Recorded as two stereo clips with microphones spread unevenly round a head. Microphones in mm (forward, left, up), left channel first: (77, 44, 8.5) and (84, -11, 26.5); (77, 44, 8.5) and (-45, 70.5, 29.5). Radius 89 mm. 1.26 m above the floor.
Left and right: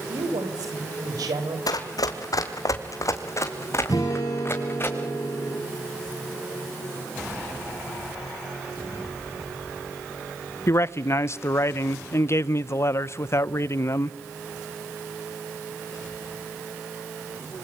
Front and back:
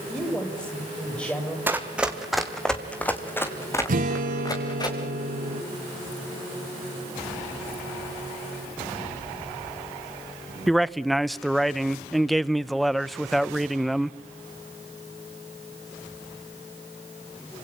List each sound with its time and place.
0.1 s a man speaking: 95° right, 7 m
1.7 s running footsteps: 100° left, 3 m; by 4.9 s 45° left, 5.5 m
3.9 s a guitar: 170° left, 4.5 m
10.7 s a man speaking: 75° left, 1.1 m